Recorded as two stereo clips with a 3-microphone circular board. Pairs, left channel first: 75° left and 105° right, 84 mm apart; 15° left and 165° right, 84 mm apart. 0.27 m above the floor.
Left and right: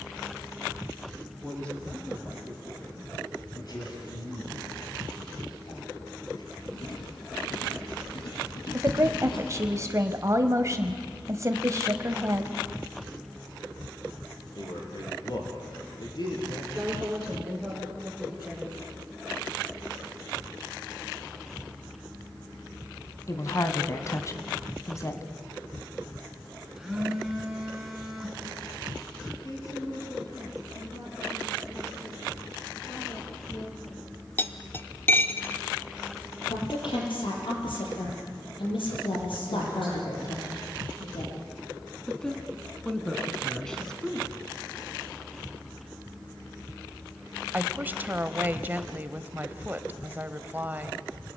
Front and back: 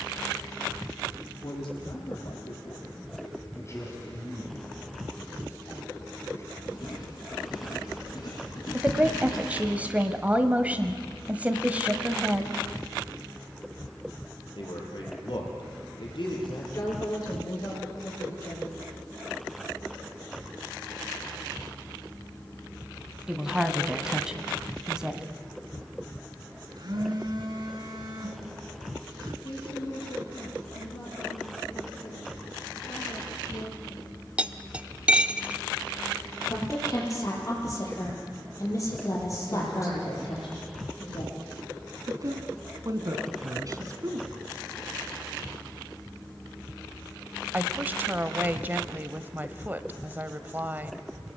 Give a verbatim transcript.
For there's a sacrifice With a great effort she restrained all emotion and simply shook her head. They were afraid to look. They did He will hardly dare touch it, he said. Doctor Kemp sat opposite her, and Missus Levis sat hardly dare touch it, he said. But then, what about the parish's food? I pushed her away gently with my foot as I replied,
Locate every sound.
1.4 s a man speaking: 5° right, 5 m
3.5 s a man speaking: 65° left, 2.5 m
6.7 s writing: 55° left, 5.5 m
8.7 s a woman speaking: 105° right, 1.2 m
14.6 s a man speaking: 40° left, 6 m
16.7 s a woman speaking: 25° right, 4.5 m
23.3 s a woman speaking: 115° left, 1.8 m
26.8 s a phone buzzing: 170° left, 3.5 m
29.4 s a woman speaking: 25° left, 6.5 m
34.4 s cutlery clinking: 125° left, 0.7 m
36.5 s a woman speaking: 65° left, 6.5 m
39.5 s a woman speaking: 50° left, 7 m
42.1 s a woman speaking: 155° left, 2 m
47.5 s a woman speaking: 135° right, 1.0 m